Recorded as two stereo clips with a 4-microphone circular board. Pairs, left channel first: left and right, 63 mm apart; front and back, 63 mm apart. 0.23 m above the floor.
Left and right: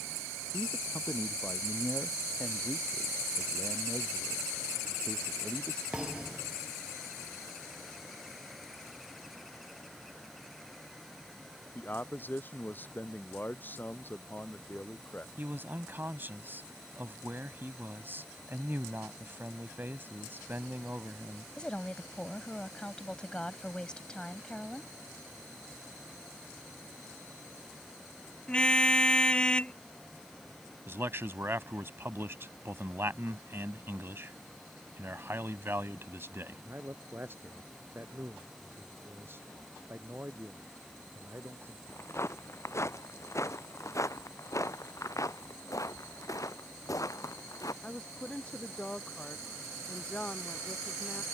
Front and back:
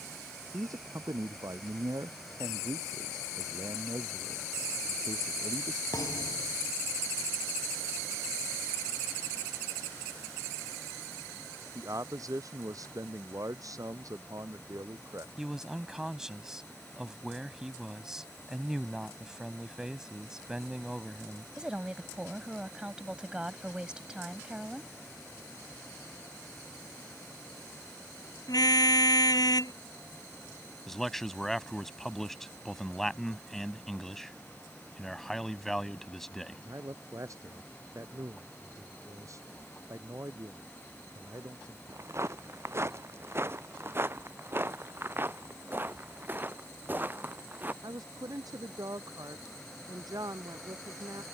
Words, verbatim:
He is accompanied by Meniere Henriques as land measurer in case of any dispute. The opposition was spending large sums upon the daily crest. He was unconscious of where he was, and knew not the friendly faces bending over him. Is it only the poor who are accountable to God for waste of time, Carolyn? His lectures were afterwards published both in Latin and English, and are highly valued to this day. When I left Glasgow that noon, was, I had no idea, and I don't think I was put into the dog cart, and John went with his master.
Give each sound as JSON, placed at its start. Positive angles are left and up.
{"t": 0.5, "sound": "a man speaking", "azimuth_deg": 150}
{"t": 5.9, "sound": "a thud", "azimuth_deg": -15}
{"t": 11.8, "sound": "a man speaking", "azimuth_deg": 150}
{"t": 15.4, "sound": "a man speaking", "azimuth_deg": -105}
{"t": 21.6, "sound": "a woman speaking", "azimuth_deg": 135}
{"t": 28.5, "sound": "a car horn", "azimuth_deg": 15}
{"t": 30.9, "sound": "a man speaking", "azimuth_deg": -85}
{"t": 36.6, "sound": "a man speaking", "azimuth_deg": -145}
{"t": 41.9, "sound": "footsteps", "azimuth_deg": 135}
{"t": 47.8, "sound": "a woman speaking", "azimuth_deg": 160}